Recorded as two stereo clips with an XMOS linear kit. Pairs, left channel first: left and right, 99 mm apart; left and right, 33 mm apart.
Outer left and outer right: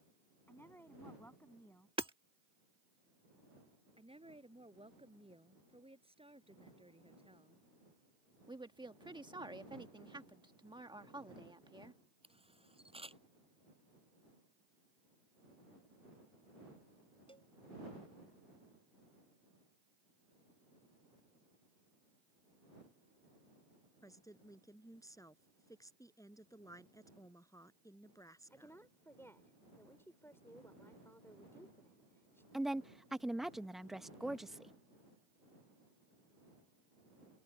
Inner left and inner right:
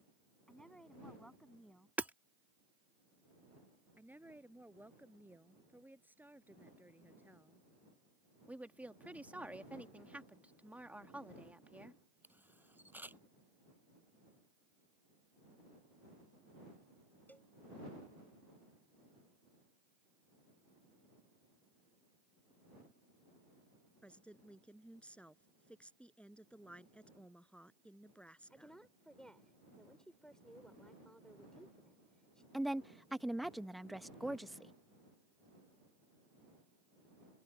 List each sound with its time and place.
0.5 s a woman speaking: 25° left (ahead or behind)
2.0 s hammering: 65° right (ahead or behind)
4.0 s a woman speaking: 80° right
8.5 s a woman speaking: 50° right (ahead or behind)
12.2 s a camera shutter: 75° right (ahead or behind)
17.3 s a cowbell: 70° left (ahead or behind)
24.0 s a woman speaking: 35° left (ahead or behind)
28.5 s a woman speaking: 25° left (ahead or behind)
32.5 s a woman speaking: 5° right (ahead or behind)